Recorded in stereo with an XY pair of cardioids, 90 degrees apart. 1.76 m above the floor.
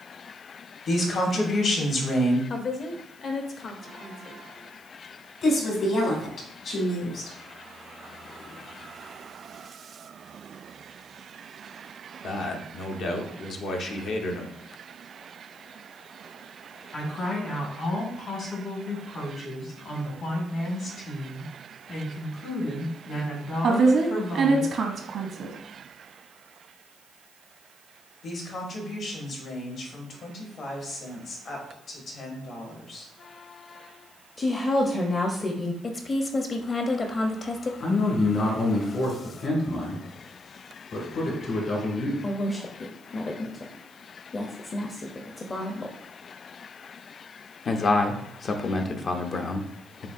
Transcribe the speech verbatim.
These contributions reign a visit and its consequences. This was the elephant, she mused. That, no doubt, was why she hated him. I cried out all possible reproaches on the white man's team and concluded that a dog a visit and its consequences. These contributions range from twenty-five cents up to ten dollars. She held her now sleeping. Its peace must be planted upon the tested. I know you not only forced the pantomime, but put it to a double use. I worship you, Mother Winter. Yes, it's not secret, it's abominable. As I, supplemented Father Brown,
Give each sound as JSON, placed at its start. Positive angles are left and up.
{"t": 0.9, "sound": "a woman speaking", "azimuth_deg": 65, "distance_m": 1.6}
{"t": 2.5, "sound": "a woman speaking", "azimuth_deg": 60, "distance_m": 0.9}
{"t": 5.4, "sound": "a woman speaking", "azimuth_deg": 70, "distance_m": 2.5}
{"t": 12.2, "sound": "a man speaking", "azimuth_deg": 70, "distance_m": 0.8}
{"t": 16.9, "sound": "a woman speaking", "azimuth_deg": 65, "distance_m": 2.0}
{"t": 23.6, "sound": "a woman speaking", "azimuth_deg": -65, "distance_m": 0.8}
{"t": 28.2, "sound": "a woman speaking", "azimuth_deg": 70, "distance_m": 1.6}
{"t": 34.4, "sound": "a woman speaking", "azimuth_deg": 40, "distance_m": 0.7}
{"t": 35.8, "sound": "a woman speaking", "azimuth_deg": 45, "distance_m": 0.8}
{"t": 37.8, "sound": "a man speaking", "azimuth_deg": 60, "distance_m": 2.5}
{"t": 42.2, "sound": "a woman speaking", "azimuth_deg": 45, "distance_m": 0.7}
{"t": 47.6, "sound": "a man speaking", "azimuth_deg": 50, "distance_m": 0.6}